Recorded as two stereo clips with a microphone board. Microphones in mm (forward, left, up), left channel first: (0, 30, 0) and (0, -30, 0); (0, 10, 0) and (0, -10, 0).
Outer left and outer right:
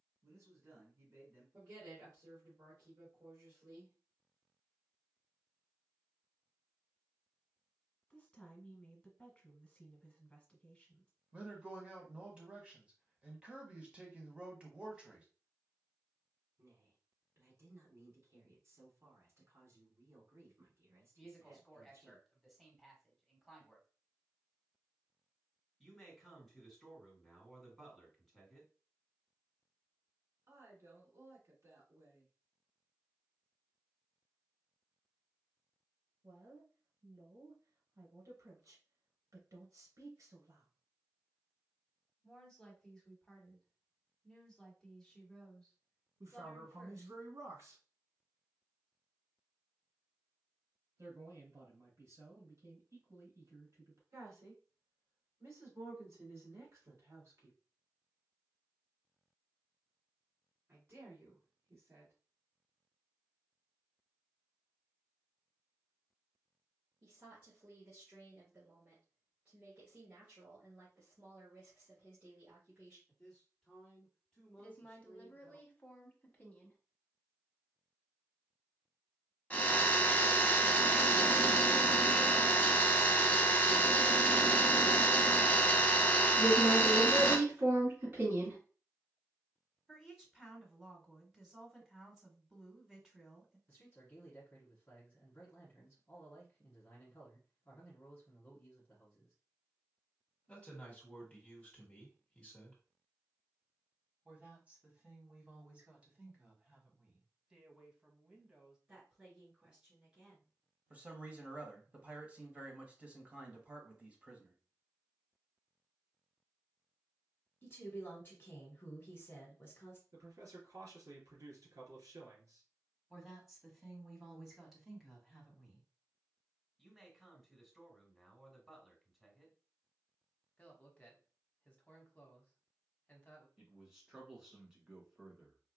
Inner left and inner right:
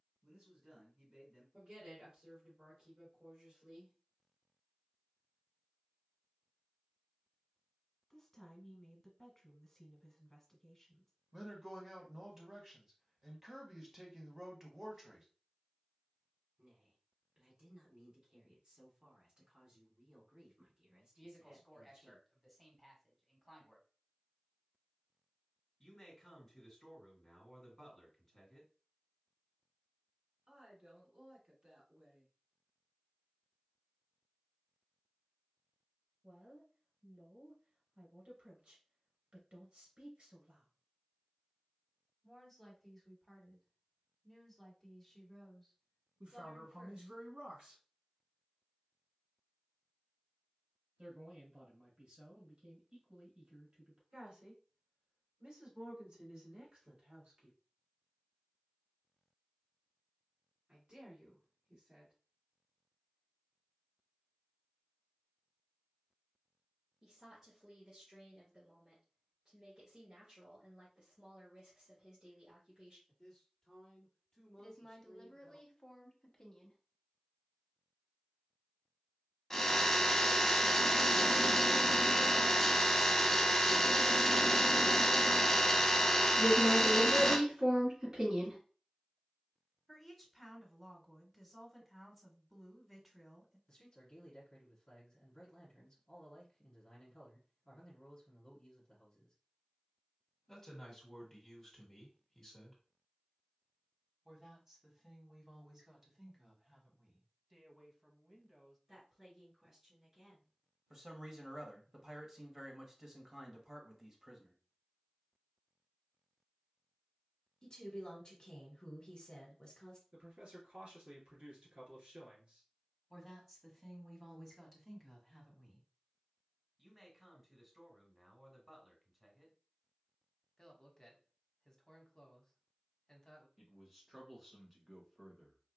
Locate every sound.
0.2 s a man speaking: 50° right (ahead or behind), 2.5 m
1.5 s a woman speaking: 50° right (ahead or behind), 3 m
8.1 s a woman speaking: 20° left (ahead or behind), 1.4 m
11.3 s a man speaking: 20° right (ahead or behind), 1.3 m
16.6 s a woman speaking: 45° right (ahead or behind), 2 m
21.2 s a woman speaking: centre (ahead or behind), 1.4 m
25.8 s a man speaking: centre (ahead or behind), 2.5 m
30.5 s a woman speaking: 45° right (ahead or behind), 2 m
36.2 s a woman speaking: 60° right (ahead or behind), 2 m
42.2 s a woman speaking: 10° left (ahead or behind), 1.4 m
46.2 s a man speaking: 55° right (ahead or behind), 2 m
51.0 s a man speaking: 55° right (ahead or behind), 3 m
54.1 s a woman speaking: 50° right (ahead or behind), 2.5 m
60.7 s a woman speaking: 40° right (ahead or behind), 2 m
67.0 s a woman speaking: 30° right (ahead or behind), 2.5 m
73.1 s a man speaking: 10° left (ahead or behind), 1.9 m
74.6 s a woman speaking: 25° left (ahead or behind), 1.1 m
79.5 s a drill: 25° left (ahead or behind), 0.8 m
86.4 s a woman speaking: 35° right (ahead or behind), 2.5 m
89.9 s a woman speaking: centre (ahead or behind), 1.4 m
93.7 s a man speaking: 25° left (ahead or behind), 1.2 m
100.5 s a woman speaking: 25° left (ahead or behind), 1.5 m
104.2 s a woman speaking: 20° right (ahead or behind), 1.3 m
107.5 s a woman speaking: 10° right (ahead or behind), 1.2 m
108.9 s a woman speaking: 25° right (ahead or behind), 3 m
110.9 s a man speaking: 20° right (ahead or behind), 1.2 m
117.6 s a woman speaking: 35° left (ahead or behind), 1.1 m
120.1 s a man speaking: 65° right (ahead or behind), 3 m
123.1 s a woman speaking: centre (ahead or behind), 1.6 m
126.8 s a man speaking: 5° left (ahead or behind), 1.6 m
130.6 s a man speaking: 25° left (ahead or behind), 1.1 m
133.6 s a man speaking: 10° right (ahead or behind), 1.7 m